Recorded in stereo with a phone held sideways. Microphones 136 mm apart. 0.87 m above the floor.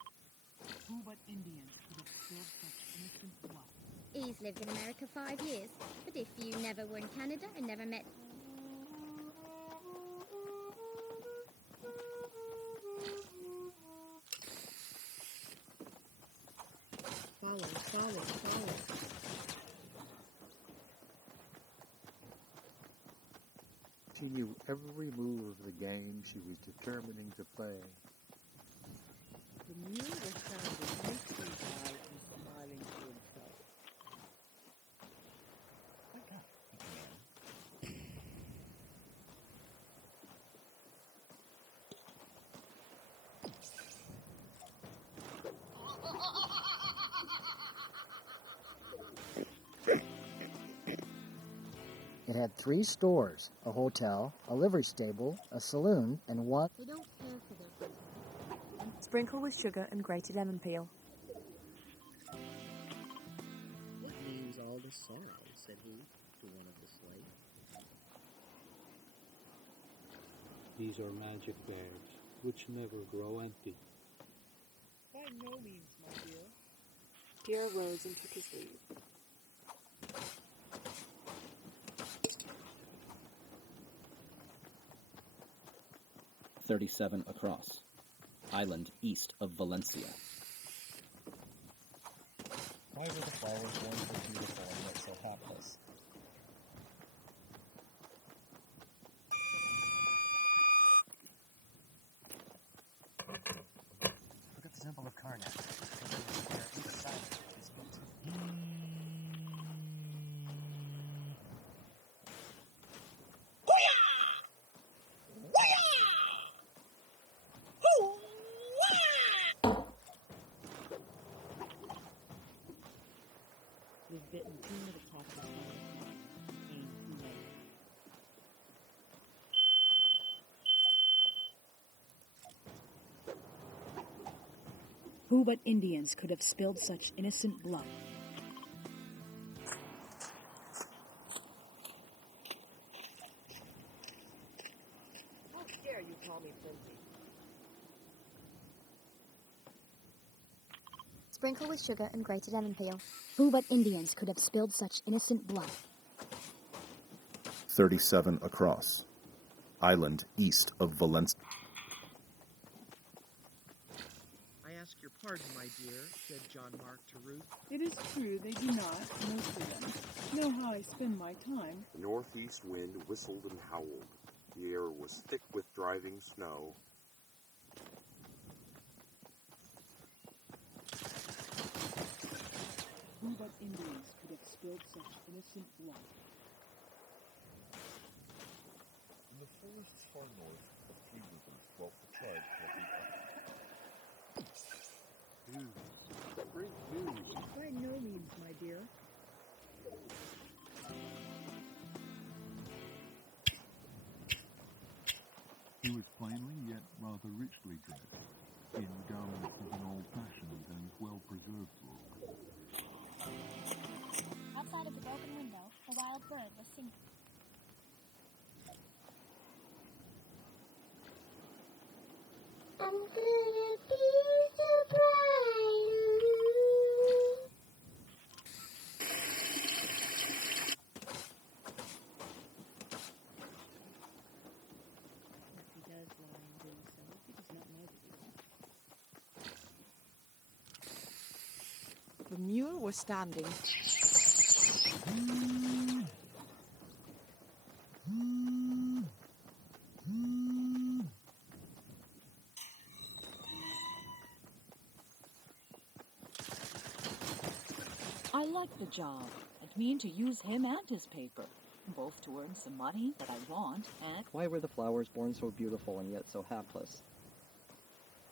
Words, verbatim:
Who but Indians could have spilled such innocent blood? He's lived in America five years, but if you never were in Canada and never met... Follow, follow, follow. She knew every move of the game she was determining to play. The mule was sounding mystery-eyed and smiling to himself. I got it again. It had three stores, a hotel, a livery stable, a saloon, and one... They don't care for their business. Sprinkle with sugar and grated lemon peel. What means all this sorrow, said he to one of the slaves. These are magic bears, which never grow empty. By no means, my dear. Pierre rose and took his leave. thirty-seven across. Island east of Valencia. Why were the flowers once so beautiful and yet so hapless? Look at the symbol of Karnak. Each side is built. Was bitten too near the top of the head, came too late. Who but Indians could have spilled such innocent blood? How dare you call me Princey? Sprinkle with sugar and grated lemon peel. Who but Indians could have spilled such innocent blood? thirty-seven across. Island east of Valencia. I ask your pardon, my dear, said John Mark to Ruth. It is true they do not, most of them, know how I spend my time. The northeast wind whistled and howled. The air was thick with driving snow. Who but Indians could have spilled such innocent blood? In the forests far north, a few rivers dwelt the tribe called the News. Great news. By no means, my dear. He was plainly yet rather richly dressed, in garments of an old-fashioned and well-preserved look. Outside of the broken window, a wild bird was singing. I'm gonna be so If he does lie and do so, he does not know that he won't. The mule was standing. I like the job. I'd mean to use him and his paper, both to earn some money that I want, and... Why were the flowers born so beautiful and yet so hapless?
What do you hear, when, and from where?
0.9 s a woman speaking: 10° right (ahead or behind)
4.1 s a woman speaking: centre (ahead or behind)
8.2 s a flute: 5° right (ahead or behind)
14.3 s cutlery clinking: 85° right
17.4 s a woman speaking: 85° right
22.2 s tapping: 20° right (ahead or behind)
24.1 s a man speaking: 30° right (ahead or behind)
29.7 s a woman speaking: 10° right (ahead or behind)
36.1 s a man speaking: 80° right
37.8 s an explosion: 80° right
41.9 s dishes clattering: 55° right (ahead or behind)
45.8 s laughter: 30° right (ahead or behind)
49.4 s a zipper: 70° right (ahead or behind)
52.3 s a man speaking: 30° left (ahead or behind)
56.8 s a woman speaking: 30° right (ahead or behind)
59.0 s a woman speaking: 20° right (ahead or behind)
64.0 s a man speaking: 85° right
70.8 s a man speaking: 65° right (ahead or behind)
75.1 s a woman speaking: 75° right (ahead or behind)
77.4 s a woman speaking: 65° right (ahead or behind)
82.2 s dishes clattering: 80° left
86.6 s a man speaking: 45° right (ahead or behind)
93.0 s a man speaking: 65° right (ahead or behind)
99.3 s a flute: 75° right (ahead or behind)
101.1 s keys jangling: 15° left (ahead or behind)
104.6 s a man speaking: 25° left (ahead or behind)
108.2 s a phone buzzing: 15° right (ahead or behind)
113.7 s a shout: 60° right (ahead or behind)
119.6 s tapping: 35° left (ahead or behind)
124.1 s a woman speaking: 65° right (ahead or behind)
129.5 s a fire alarm: 80° right
135.3 s a woman speaking: 70° left (ahead or behind)
139.7 s footsteps: 20° left (ahead or behind); by 146.3 s 70° right (ahead or behind)
145.5 s a man speaking: 80° right
151.3 s a woman speaking: 25° right (ahead or behind)
153.4 s a woman speaking: 30° left (ahead or behind)
157.7 s a man speaking: 25° right (ahead or behind)
161.4 s a rattle: 10° right (ahead or behind)
164.6 s a man speaking: 5° left (ahead or behind)
167.7 s a woman speaking: 65° left (ahead or behind)
171.9 s a man speaking: 25° right (ahead or behind)
183.2 s a woman speaking: 65° right (ahead or behind)
189.3 s a man speaking: 75° right (ahead or behind)
192.1 s laughter: 85° right
195.4 s a man speaking: 10° left (ahead or behind)
197.6 s a woman speaking: 80° right
203.5 s a whoosh: 85° right
205.8 s a man speaking: 10° left (ahead or behind)
212.7 s footsteps: 50° right (ahead or behind); by 214.3 s 60° right (ahead or behind)
214.5 s a woman speaking: 35° right (ahead or behind)
215.9 s a dropped coin: 70° right (ahead or behind)
222.8 s singing: 35° left (ahead or behind)
229.0 s a running tap: 80° left
235.5 s a woman speaking: 70° right (ahead or behind)
242.3 s a woman speaking: centre (ahead or behind)
243.6 s a bird: 80° left
245.0 s a phone buzzing: 25° right (ahead or behind)
252.6 s a squeak: 65° left (ahead or behind)
258.3 s a woman speaking: 40° right (ahead or behind)
264.3 s a man speaking: 5° right (ahead or behind)